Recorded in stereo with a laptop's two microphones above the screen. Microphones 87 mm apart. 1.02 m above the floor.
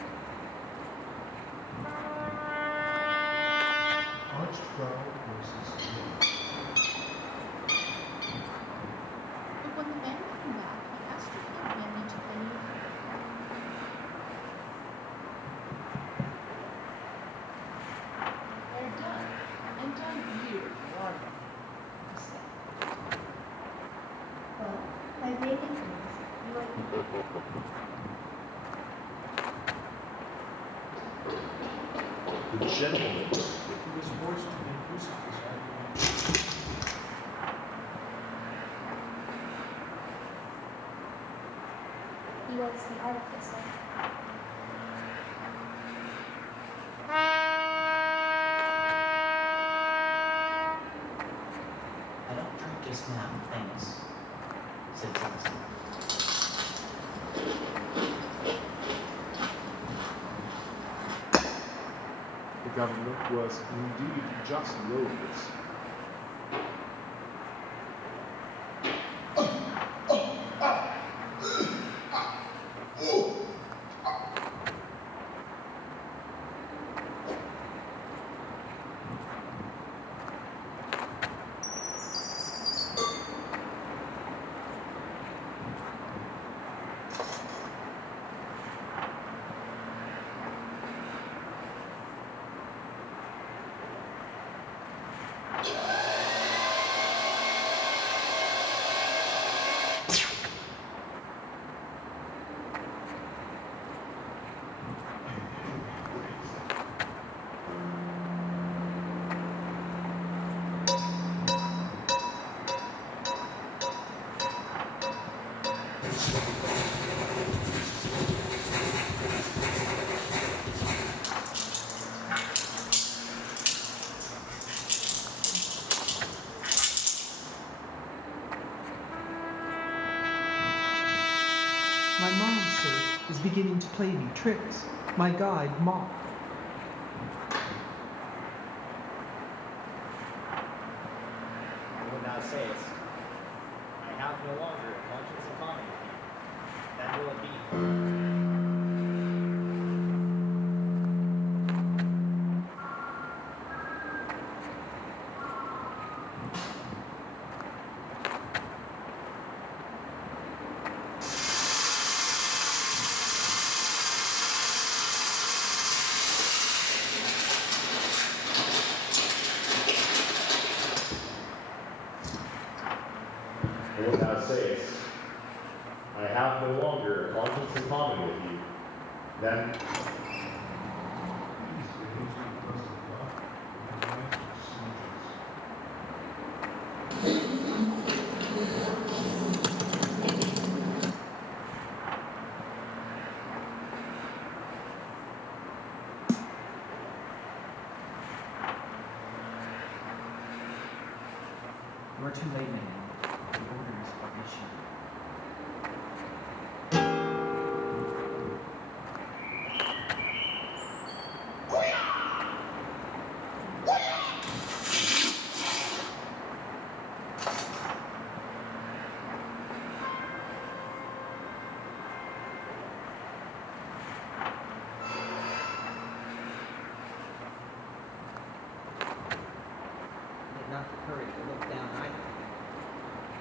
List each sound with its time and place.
1.8 s a trumpet: 15° right (ahead or behind), 4 m
4.1 s a man speaking: 75° left (ahead or behind), 7 m
5.8 s a bird: 50° left (ahead or behind), 2 m
9.6 s a woman speaking: 50° right (ahead or behind), 1.3 m
15.5 s knocking: 5° right (ahead or behind), 1.0 m
18.7 s a woman speaking: 55° left (ahead or behind), 1.7 m
24.6 s a woman speaking: 30° right (ahead or behind), 2.5 m
26.8 s laughter: 30° left (ahead or behind), 0.8 m
30.9 s running footsteps: 80° left, 7.5 m
32.5 s a man speaking: 65° left (ahead or behind), 2.5 m
33.8 s a man speaking: 55° left (ahead or behind), 6 m
36.0 s crumpling: 40° left (ahead or behind), 0.9 m
42.5 s a woman speaking: 20° left (ahead or behind), 4 m
47.1 s a trumpet: 5° right (ahead or behind), 0.8 m
52.3 s a man speaking: 20° right (ahead or behind), 2.5 m
55.7 s chewing: 65° right (ahead or behind), 0.6 m
61.3 s breaking glass: 35° left (ahead or behind), 2.5 m
62.6 s a man speaking: 30° right (ahead or behind), 0.8 m
66.5 s hammering: 85° left, 5 m
69.4 s a shout: 60° left (ahead or behind), 5.5 m
77.2 s a whoosh: 55° left (ahead or behind), 0.9 m
81.6 s a chime: 5° right (ahead or behind), 2.5 m
83.0 s a cowbell: 65° left (ahead or behind), 3.5 m
87.1 s a drawer: 35° right (ahead or behind), 0.8 m
95.5 s a hair dryer: 50° right (ahead or behind), 1.2 m
100.1 s a gunshot: 10° left (ahead or behind), 1.9 m
105.2 s a bird: 15° left (ahead or behind), 1.4 m
107.7 s a piano: 45° right (ahead or behind), 0.6 m
110.9 s dishes clattering: 20° right (ahead or behind), 2.5 m
116.0 s writing: 65° left (ahead or behind), 4 m
121.2 s a rattle: 20° right (ahead or behind), 1.2 m
129.1 s a trumpet: 5° right (ahead or behind), 0.9 m
132.2 s a woman speaking: 25° right (ahead or behind), 0.9 m
137.5 s a clap: 35° left (ahead or behind), 4.5 m
142.0 s a man speaking: 20° left (ahead or behind), 1.4 m
147.7 s a piano: 60° left (ahead or behind), 1.5 m
152.7 s a ringtone: 10° right (ahead or behind), 3.5 m
156.5 s a snare drum: 15° left (ahead or behind), 2 m
161.2 s a drill: 5° right (ahead or behind), 2 m
165.9 s dishes clattering: 70° left (ahead or behind), 5 m
171.1 s a drawer: 40° left (ahead or behind), 1.2 m
174.0 s a man speaking: 60° left (ahead or behind), 5 m
179.7 s a sliding door: centre (ahead or behind), 4.5 m
181.6 s a man speaking: 55° left (ahead or behind), 8 m
187.1 s typing on a keyboard: 75° right (ahead or behind), 0.6 m
191.7 s ticking: 50° left (ahead or behind), 5 m
196.3 s a snare drum: 30° right (ahead or behind), 0.6 m
202.2 s a man speaking: 50° left (ahead or behind), 4.5 m
206.9 s a guitar: 5° left (ahead or behind), 1.1 m
209.2 s a bird: 85° left, 8 m
211.7 s a shout: 45° left (ahead or behind), 5.5 m
214.4 s chopping: 10° right (ahead or behind), 1.6 m
217.4 s a drawer: 10° left (ahead or behind), 1.3 m
219.9 s a flute: 70° left (ahead or behind), 6.5 m
225.0 s a squeak: 75° left (ahead or behind), 1.8 m
230.5 s a man speaking: 5° left (ahead or behind), 1.0 m